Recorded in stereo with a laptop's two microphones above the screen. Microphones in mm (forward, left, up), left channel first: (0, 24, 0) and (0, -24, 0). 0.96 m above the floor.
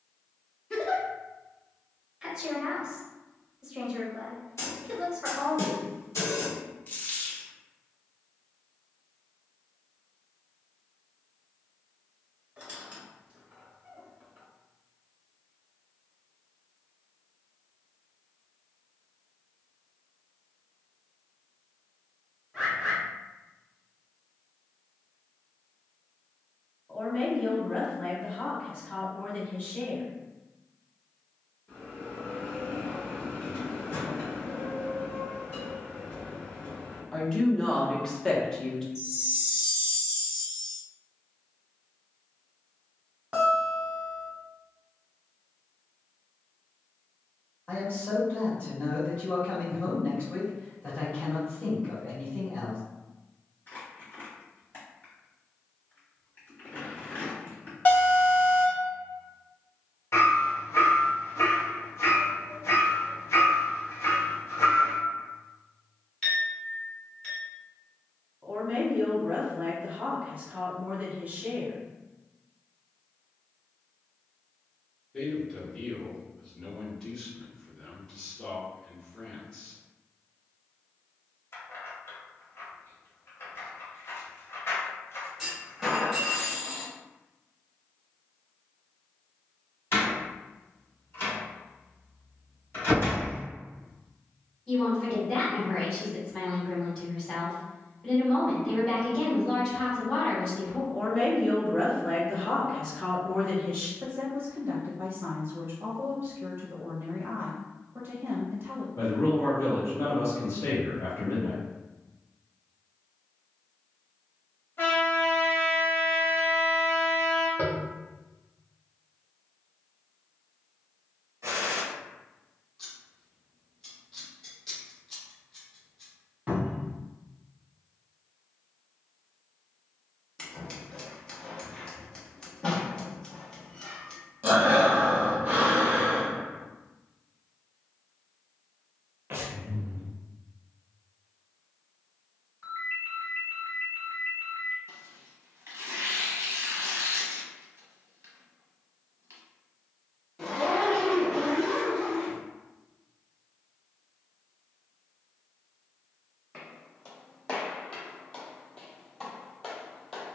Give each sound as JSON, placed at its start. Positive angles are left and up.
{"t": 0.7, "sound": "a giggle", "side_deg": 15, "distance_m": 0.5}
{"t": 2.2, "sound": "a woman speaking", "side_deg": -15, "distance_m": 0.8}
{"t": 4.6, "sound": "a snare drum", "side_deg": 85, "distance_m": 1.0}
{"t": 6.9, "sound": "a dropped coin", "side_deg": 35, "distance_m": 0.6}
{"t": 12.6, "sound": "a squeak", "side_deg": -25, "distance_m": 1.2}
{"t": 22.5, "sound": "a bird", "side_deg": 0, "distance_m": 1.5}
{"t": 26.9, "sound": "a woman speaking", "side_deg": 45, "distance_m": 1.4}
{"t": 31.7, "sound": "a bell", "side_deg": 35, "distance_m": 1.4}
{"t": 37.1, "sound": "a woman speaking", "side_deg": 15, "distance_m": 0.8}
{"t": 39.0, "sound": "a chime", "side_deg": -10, "distance_m": 0.9}
{"t": 43.3, "sound": "a guitar", "side_deg": -25, "distance_m": 0.8}
{"t": 47.7, "sound": "a man speaking", "side_deg": 35, "distance_m": 1.4}
{"t": 53.7, "sound": "crumpling", "side_deg": 40, "distance_m": 1.4}
{"t": 57.9, "sound": "an alarm", "side_deg": 40, "distance_m": 1.0}
{"t": 60.1, "sound": "hammering", "side_deg": 70, "distance_m": 0.7}
{"t": 66.2, "sound": "a clink", "side_deg": 20, "distance_m": 1.1}
{"t": 68.4, "sound": "a woman speaking", "side_deg": -30, "distance_m": 0.9}
{"t": 75.1, "sound": "a man speaking", "side_deg": 15, "distance_m": 1.0}
{"t": 81.5, "sound": "keys jangling", "side_deg": 60, "distance_m": 0.6}
{"t": 85.4, "sound": "a clunk", "side_deg": 0, "distance_m": 1.0}
{"t": 89.9, "sound": "a door slam", "side_deg": 50, "distance_m": 1.6}
{"t": 94.7, "sound": "a woman speaking", "side_deg": 15, "distance_m": 1.3}
{"t": 100.9, "sound": "a woman speaking", "side_deg": 15, "distance_m": 0.8}
{"t": 104.0, "sound": "a woman speaking", "side_deg": -45, "distance_m": 0.7}
{"t": 109.0, "sound": "a man speaking", "side_deg": 80, "distance_m": 0.9}
{"t": 114.8, "sound": "a trumpet", "side_deg": 45, "distance_m": 0.9}
{"t": 117.6, "sound": "tapping", "side_deg": 45, "distance_m": 0.6}
{"t": 121.4, "sound": "a gunshot", "side_deg": -75, "distance_m": 0.5}
{"t": 122.8, "sound": "scissors", "side_deg": 10, "distance_m": 0.6}
{"t": 126.5, "sound": "a cupboard door", "side_deg": -35, "distance_m": 0.8}
{"t": 130.4, "sound": "scissors", "side_deg": 20, "distance_m": 1.0}
{"t": 134.4, "sound": "breathing", "side_deg": -40, "distance_m": 0.9}
{"t": 139.3, "sound": "breathing", "side_deg": -55, "distance_m": 0.5}
{"t": 142.6, "sound": "a ringtone", "side_deg": 60, "distance_m": 1.7}
{"t": 144.9, "sound": "tearing paper", "side_deg": -60, "distance_m": 0.7}
{"t": 150.4, "sound": "a zipper", "side_deg": 5, "distance_m": 1.0}
{"t": 156.5, "sound": "footsteps", "side_deg": 20, "distance_m": 1.9}